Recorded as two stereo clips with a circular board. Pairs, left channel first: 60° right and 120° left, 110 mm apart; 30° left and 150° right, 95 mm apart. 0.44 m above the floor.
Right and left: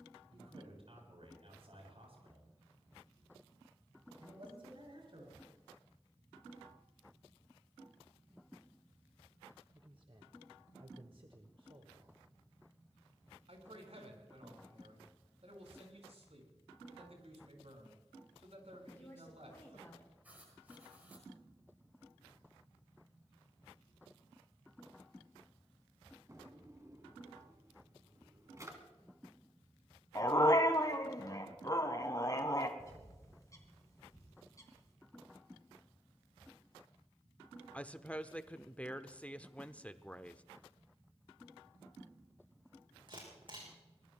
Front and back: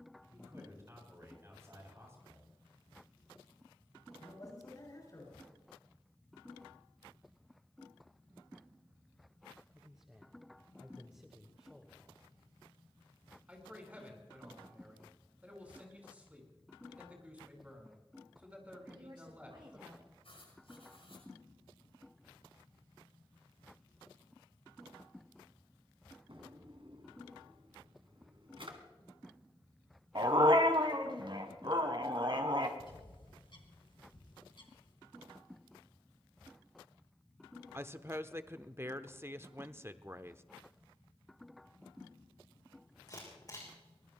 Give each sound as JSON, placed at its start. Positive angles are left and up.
{"t": 0.3, "sound": "a man speaking", "azimuth_deg": 150, "distance_m": 6.5}
{"t": 4.2, "sound": "a man speaking", "azimuth_deg": 80, "distance_m": 7.0}
{"t": 9.8, "sound": "a man speaking", "azimuth_deg": 125, "distance_m": 1.3}
{"t": 13.5, "sound": "a man speaking", "azimuth_deg": 135, "distance_m": 5.0}
{"t": 18.9, "sound": "a woman speaking", "azimuth_deg": -125, "distance_m": 3.0}
{"t": 20.2, "sound": "writing", "azimuth_deg": 45, "distance_m": 9.0}
{"t": 26.3, "sound": "a drawer", "azimuth_deg": 180, "distance_m": 1.9}
{"t": 30.1, "sound": "a dog barking", "azimuth_deg": -115, "distance_m": 1.7}
{"t": 32.8, "sound": "a bird", "azimuth_deg": 0, "distance_m": 2.5}
{"t": 37.7, "sound": "a woman speaking", "azimuth_deg": -125, "distance_m": 0.8}
{"t": 43.1, "sound": "a camera shutter", "azimuth_deg": 80, "distance_m": 5.5}